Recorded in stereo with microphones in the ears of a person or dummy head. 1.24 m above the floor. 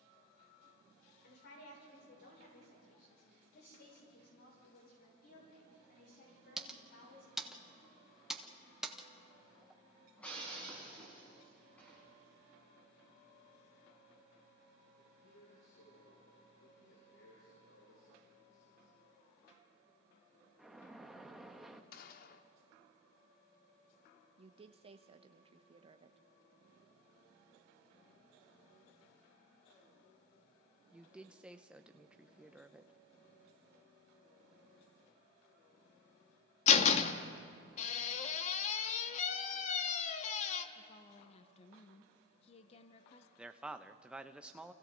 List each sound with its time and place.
1.2 s a woman speaking: 65° left (ahead or behind), 5 m; by 7.6 s 60° left (ahead or behind), 11.5 m
6.6 s typing on a keyboard: centre (ahead or behind), 1.4 m
10.2 s breaking glass: 10° left (ahead or behind), 6.5 m
15.0 s a man speaking: 75° left (ahead or behind), 7 m
20.6 s a splash: 5° right (ahead or behind), 1.1 m
21.9 s a gunshot: 55° left (ahead or behind), 1.2 m
24.4 s a woman speaking: 30° right (ahead or behind), 0.9 m
30.9 s a woman speaking: 5° right (ahead or behind), 0.7 m
36.7 s a door slam: 40° left (ahead or behind), 1.3 m
40.8 s a woman speaking: 35° left (ahead or behind), 1.0 m
43.4 s a man speaking: 5° right (ahead or behind), 0.8 m